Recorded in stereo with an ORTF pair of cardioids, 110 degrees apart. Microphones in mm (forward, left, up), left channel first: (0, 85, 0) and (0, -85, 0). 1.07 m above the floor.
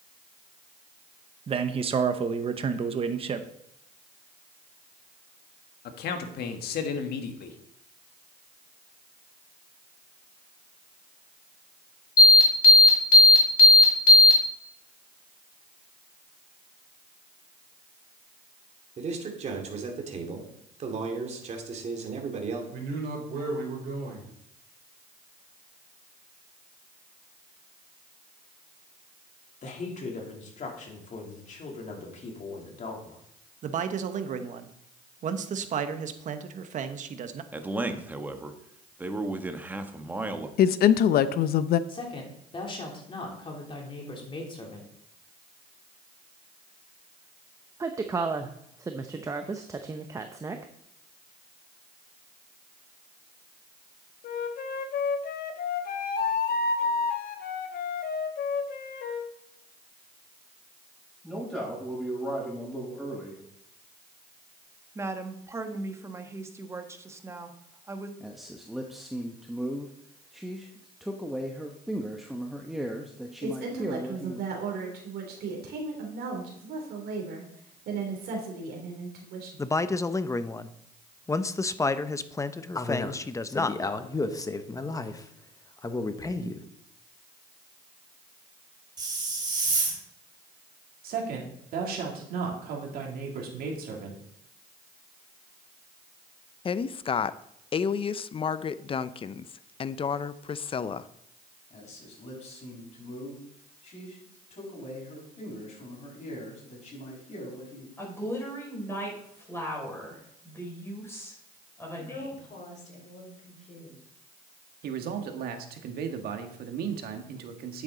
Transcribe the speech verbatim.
Then he sorrowfully returned to his waiting ship. A counterpane set in immediately. The district judge was at the table, the lawyers, justices, and everybody else. We knew not where we were going. The hatred of instruction for the children of the people was a dogma. The bite is a lingering one. Once the spider has planted her fangs, she does not... At length, however, they were within half a mile of... Its intellect was of that... Second, thou shalt not covet thy neighbor's maidservant. Pipe de Cala, said Mister Jarvis, touching the cat's neck. No doubt we'll be arriving a little early. Madam, pardon me for my hasty words just now. I would... As his lips seemed to move, she took away her fingers from her ears that she might hear. His intellect was of that order to which the attainment of knowledge is less a labor than a necessity and an intuition. The bite is a lingering one. Once the spider has planted her Amina, fangs, she does not... The owl, you have saved my life. I will repay you. Second, thou shalt not covet thy neighbor's maidservant. Hetty Scott, alias Margaret Duncans, and daughter Priscilla. As his lips seemed to move, she took away her fingers from her ears that she might hear what he... A glittering night flower, the use of a name. Paused and word computed. He resolved at last to convey the body for the meantime into a concealed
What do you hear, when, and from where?
1.5 s a man speaking: 35° right, 0.9 m
5.8 s a man speaking: 70° left, 1.6 m
12.2 s an alarm: 65° left, 4.5 m
19.0 s a man speaking: 40° right, 2.5 m
22.7 s a man speaking: 65° right, 4.5 m
29.6 s a woman speaking: 45° left, 3 m
33.6 s a man speaking: 50° right, 1.2 m
37.5 s a man speaking: 10° right, 1.3 m
40.6 s a woman speaking: 65° left, 0.7 m
41.9 s a woman speaking: 30° left, 3.5 m
47.8 s a woman speaking: 20° right, 0.8 m
54.2 s a flute: 60° left, 1.3 m
61.2 s a man speaking: 5° left, 7 m
65.0 s a woman speaking: 15° right, 1.3 m
68.2 s a man speaking: straight ahead, 1.0 m
73.4 s a woman speaking: 70° right, 3 m
79.6 s a man speaking: 15° left, 0.7 m
82.8 s a man speaking: 20° left, 1.1 m
89.0 s a hiss: 25° right, 3 m
91.0 s a woman speaking: 65° right, 3 m
96.7 s a woman speaking: 30° left, 0.5 m
101.7 s a man speaking: 40° left, 6.5 m
108.0 s a woman speaking: 15° left, 5.5 m
112.0 s a woman speaking: 45° left, 5 m
114.8 s a man speaking: 65° right, 1.6 m